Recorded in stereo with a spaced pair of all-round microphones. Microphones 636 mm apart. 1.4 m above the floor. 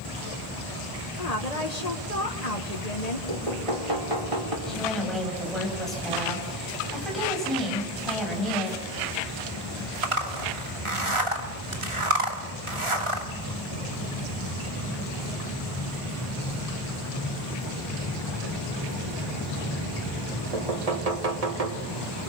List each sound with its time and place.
1.2 s a woman speaking: 80° left, 1.8 m
3.3 s knocking: 55° right (ahead or behind), 3 m
4.7 s a woman speaking: centre (ahead or behind), 8.5 m
10.0 s a zipper: 50° right (ahead or behind), 2.5 m
13.8 s footsteps: 40° left (ahead or behind), 6.5 m; by 20.4 s 30° left (ahead or behind), 11 m
20.5 s knocking: 70° right (ahead or behind), 1.7 m